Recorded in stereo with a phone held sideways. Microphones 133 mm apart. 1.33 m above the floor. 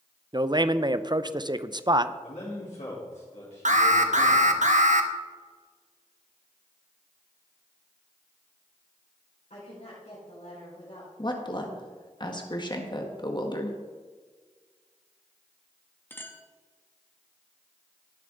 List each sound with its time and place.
0.3 s a man speaking: 30° right (ahead or behind), 0.5 m
2.2 s a man speaking: 65° left (ahead or behind), 4 m
3.6 s an alarm: 65° right (ahead or behind), 1.0 m
9.5 s a woman speaking: 60° left (ahead or behind), 5.5 m
11.2 s a woman speaking: 35° left (ahead or behind), 1.6 m
16.1 s a clink: 15° left (ahead or behind), 1.4 m